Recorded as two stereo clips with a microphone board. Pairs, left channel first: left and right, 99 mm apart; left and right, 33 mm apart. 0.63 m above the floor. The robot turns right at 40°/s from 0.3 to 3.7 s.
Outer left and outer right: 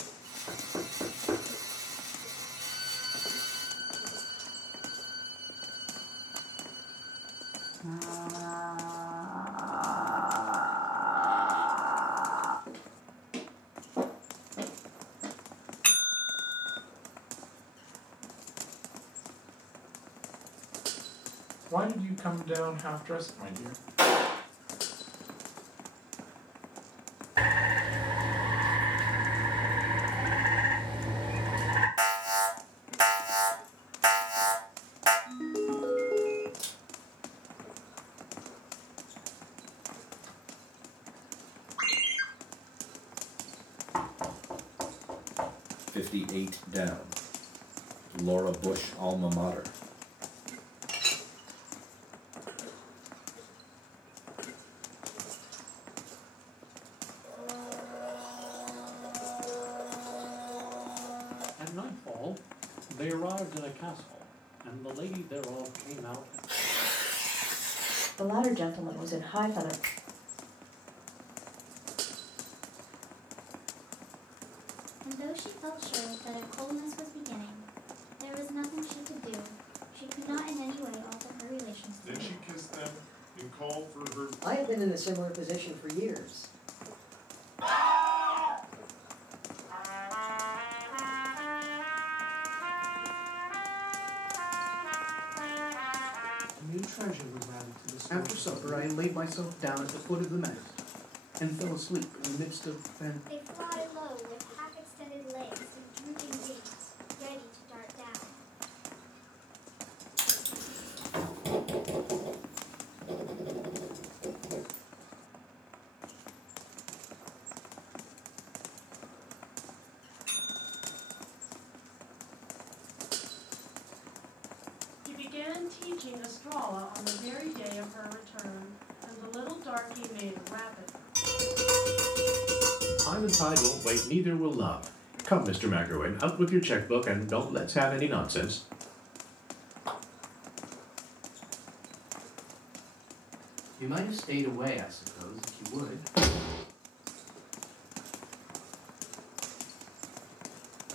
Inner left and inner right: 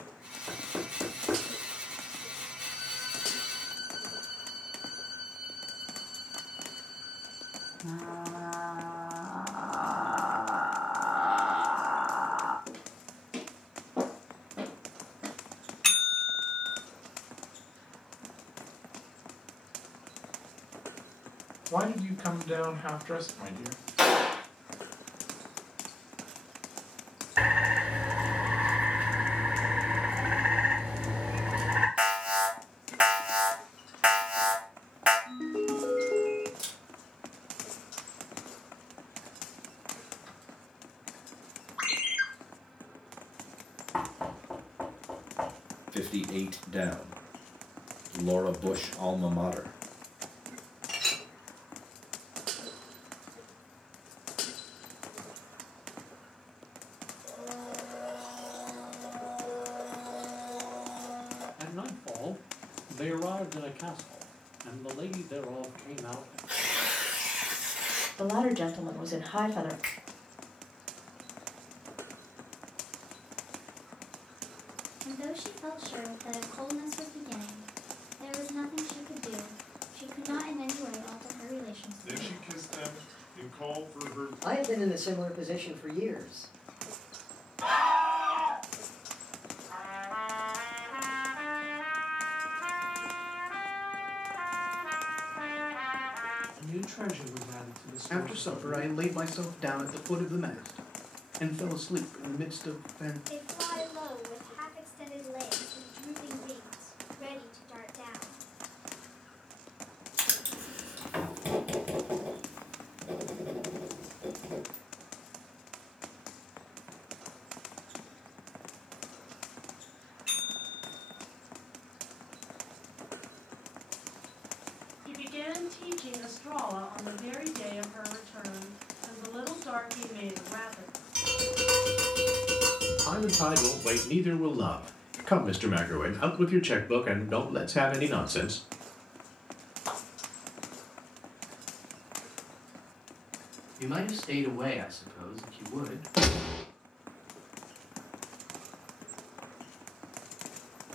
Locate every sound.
0.5 s knocking: 40° right (ahead or behind), 1.0 m; by 1.4 s 25° right (ahead or behind), 1.0 m
2.6 s a violin: 160° left, 0.6 m; by 7.7 s 155° right, 0.6 m
7.8 s frying: 25° right (ahead or behind), 1.1 m
12.7 s footsteps: 25° left (ahead or behind), 0.8 m; by 15.4 s 45° right (ahead or behind), 1.7 m
15.8 s a bell: 15° left (ahead or behind), 0.5 m
21.7 s a man speaking: 5° right (ahead or behind), 1.5 m
24.0 s a gunshot: 20° right (ahead or behind), 1.0 m
27.4 s a bird: 55° right (ahead or behind), 0.6 m
32.0 s an alarm: 40° right (ahead or behind), 0.8 m
35.3 s a ringtone: 5° right (ahead or behind), 0.9 m
36.6 s a camera shutter: centre (ahead or behind), 1.9 m
41.8 s a ringtone: 40° right (ahead or behind), 1.0 m
43.9 s knocking: 5° left (ahead or behind), 0.6 m
45.9 s a man speaking: 25° right (ahead or behind), 0.7 m
50.9 s a clink: 5° left (ahead or behind), 0.6 m
57.2 s a blender: 15° right (ahead or behind), 0.7 m
61.6 s a man speaking: 10° left (ahead or behind), 0.7 m
66.5 s tearing paper: 50° right (ahead or behind), 1.0 m
68.2 s a woman speaking: 30° right (ahead or behind), 1.5 m
69.8 s a finger snap: 35° right (ahead or behind), 1.1 m
75.0 s a woman speaking: 35° right (ahead or behind), 1.8 m
82.0 s a man speaking: centre (ahead or behind), 1.2 m
84.4 s a man speaking: 45° right (ahead or behind), 1.3 m
87.6 s a scream: 50° right (ahead or behind), 1.6 m
89.7 s a trumpet: 10° right (ahead or behind), 2.0 m
96.6 s a woman speaking: 30° right (ahead or behind), 1.2 m
98.1 s a man speaking: 30° left (ahead or behind), 0.6 m
103.3 s a woman speaking: 5° right (ahead or behind), 1.6 m
110.2 s writing: 80° right, 1.0 m
114.7 s a ringtone: 65° right (ahead or behind), 0.8 m
120.3 s a bell: 25° right (ahead or behind), 1.2 m
125.1 s a woman speaking: 5° left (ahead or behind), 1.6 m
131.2 s tapping: 30° right (ahead or behind), 1.6 m
133.0 s a man speaking: 15° left (ahead or behind), 0.6 m
139.9 s a clap: 40° right (ahead or behind), 1.9 m
143.8 s a man speaking: 45° right (ahead or behind), 1.9 m
146.2 s a door slam: 20° left (ahead or behind), 0.8 m